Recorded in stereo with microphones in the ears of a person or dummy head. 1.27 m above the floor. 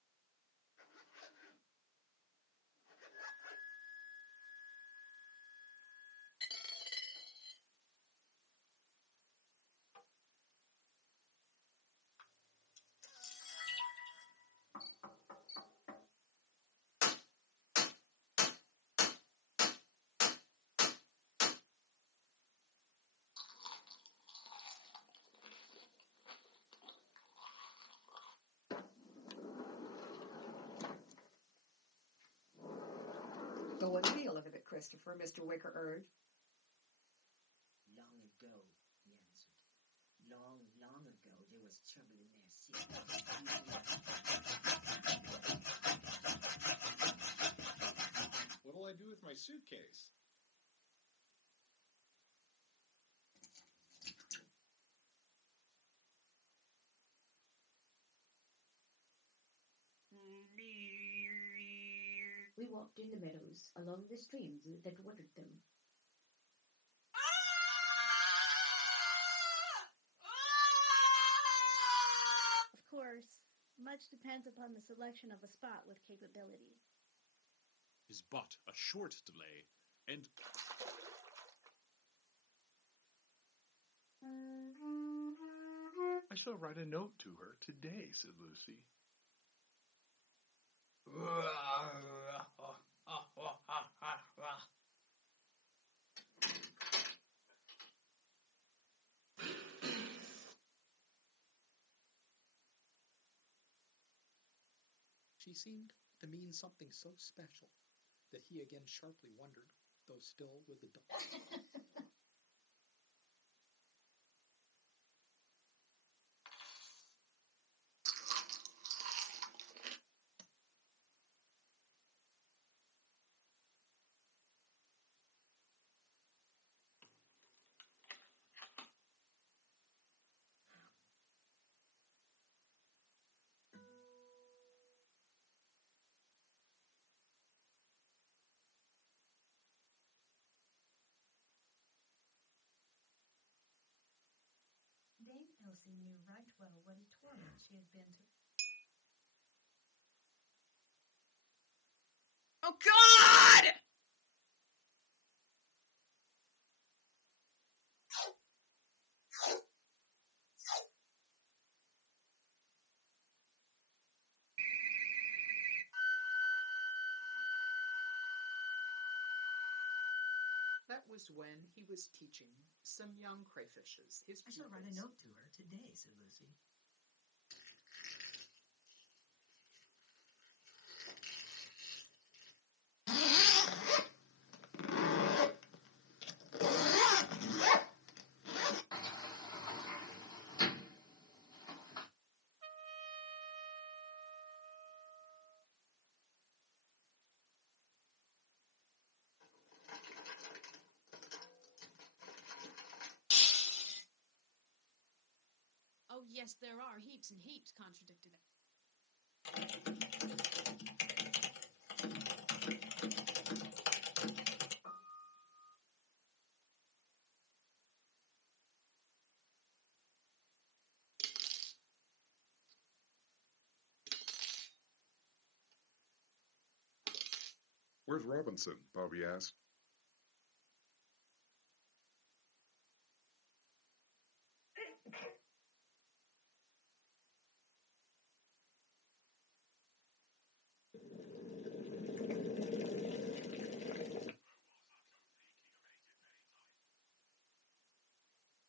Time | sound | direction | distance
0.8 | a zipper | 65° left (ahead or behind) | 1.6 m
3.1 | a flute | 40° left (ahead or behind) | 2 m
6.4 | a dropped coin | 25° left (ahead or behind) | 1.4 m
9.9 | tapping | 35° left (ahead or behind) | 3 m
12.2 | a camera shutter | 65° left (ahead or behind) | 3 m
14.7 | knocking | 65° left (ahead or behind) | 3.5 m
17.0 | a gunshot | 80° left | 1.0 m
23.4 | chewing | 30° left (ahead or behind) | 0.7 m
28.7 | a sliding door | 20° left (ahead or behind) | 0.5 m
33.8 | a woman speaking | 45° left (ahead or behind) | 1.2 m
37.9 | a man speaking | 55° right (ahead or behind) | 1.8 m
42.7 | sawing | 50° left (ahead or behind) | 4 m
48.6 | a man speaking | 40° left (ahead or behind) | 1.3 m
53.4 | a crack | 45° left (ahead or behind) | 2 m
60.1 | singing | 25° right (ahead or behind) | 0.5 m
62.6 | a woman speaking | 20° left (ahead or behind) | 1.2 m
67.1 | a scream | 45° left (ahead or behind) | 4 m
72.7 | a woman speaking | 40° right (ahead or behind) | 0.6 m
78.1 | a man speaking | 50° left (ahead or behind) | 0.5 m
80.4 | a splash | 15° right (ahead or behind) | 0.7 m
84.2 | a flute | 20° left (ahead or behind) | 1.2 m
86.3 | a man speaking | 5° left (ahead or behind) | 0.6 m
91.1 | laughter | 5° left (ahead or behind) | 1.3 m
96.2 | a door slam | 55° left (ahead or behind) | 3.5 m
99.4 | throat clearing | 60° right (ahead or behind) | 1.0 m
105.4 | a man speaking | 50° left (ahead or behind) | 0.8 m
111.1 | a giggle | 55° left (ahead or behind) | 4 m
116.5 | a dropped coin | 30° left (ahead or behind) | 2.0 m
118.0 | chewing | 45° right (ahead or behind) | 0.9 m
120.4 | tapping | 30° right (ahead or behind) | 1.2 m
127.0 | keys jangling | 10° left (ahead or behind) | 0.7 m
130.7 | whispering | 75° right (ahead or behind) | 1.8 m
133.7 | a guitar | 50° left (ahead or behind) | 3 m
145.2 | a woman speaking | 70° left (ahead or behind) | 4.5 m
147.2 | breathing | 65° left (ahead or behind) | 2 m
148.6 | a clink | 55° right (ahead or behind) | 0.8 m
152.6 | a shout | 65° left (ahead or behind) | 0.6 m
158.1 | tape being pulled | 60° left (ahead or behind) | 2 m
164.6 | an alarm | 80° right | 1.0 m
165.9 | a flute | 20° right (ahead or behind) | 2 m
170.9 | a woman speaking | 60° right (ahead or behind) | 0.9 m
174.4 | a man speaking | 70° left (ahead or behind) | 4.5 m
177.5 | a squeak | 50° left (ahead or behind) | 2.5 m
183.1 | a zipper | 65° left (ahead or behind) | 0.6 m
188.9 | a sliding door | 20° left (ahead or behind) | 1.1 m
192.6 | a trumpet | 30° right (ahead or behind) | 0.7 m
199.4 | a drawer | 55° left (ahead or behind) | 1.6 m
203.3 | breaking glass | 40° left (ahead or behind) | 1.4 m
206.1 | a woman speaking | 60° right (ahead or behind) | 0.8 m
209.4 | typing on a keyboard | 60° left (ahead or behind) | 0.9 m
214.8 | a piano | 40° left (ahead or behind) | 4.5 m
221.2 | cutlery clinking | 55° right (ahead or behind) | 0.8 m
228.1 | a man speaking | 65° left (ahead or behind) | 0.6 m
234.8 | a sneeze | 45° left (ahead or behind) | 2.5 m
240.9 | boiling | 35° left (ahead or behind) | 0.6 m
244.4 | whispering | 80° left | 2.5 m